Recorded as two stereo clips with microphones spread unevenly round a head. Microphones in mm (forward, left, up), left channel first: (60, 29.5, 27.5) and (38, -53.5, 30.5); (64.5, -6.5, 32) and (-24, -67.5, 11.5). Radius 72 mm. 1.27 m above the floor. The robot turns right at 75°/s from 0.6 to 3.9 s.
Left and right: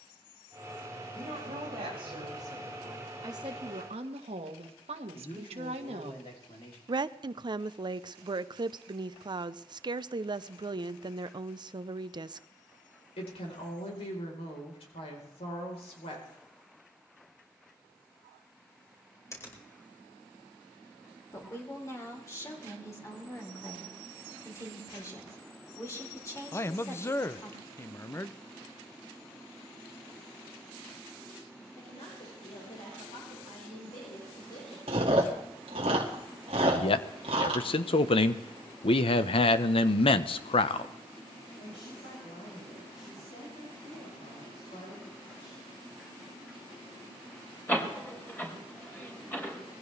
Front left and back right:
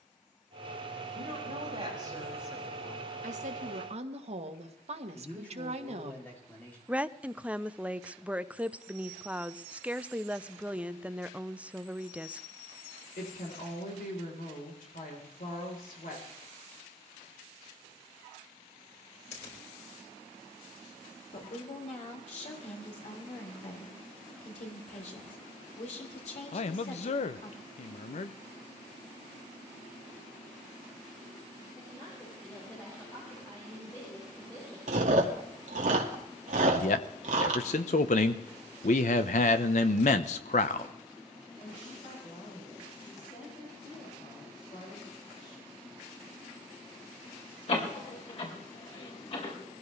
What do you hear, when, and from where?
1.1 s a woman speaking: 160° right, 7 m; by 3.1 s 15° right, 7 m
3.2 s a woman speaking: 175° right, 1.6 m; by 6.1 s 125° right, 1.6 m
5.1 s a man speaking: 115° left, 3 m
6.9 s a woman speaking: 70° right, 0.7 m
13.2 s a woman speaking: 70° left, 4 m
19.3 s a finger snap: 20° left, 5.5 m
21.3 s a woman speaking: 20° left, 3.5 m
26.5 s a man speaking: 15° left, 0.7 m
31.8 s a woman speaking: 110° left, 6 m
34.9 s chewing: 150° right, 2 m
36.7 s a man speaking: 70° left, 1.0 m
41.6 s a woman speaking: 85° left, 7 m
47.7 s a door slam: 5° left, 4 m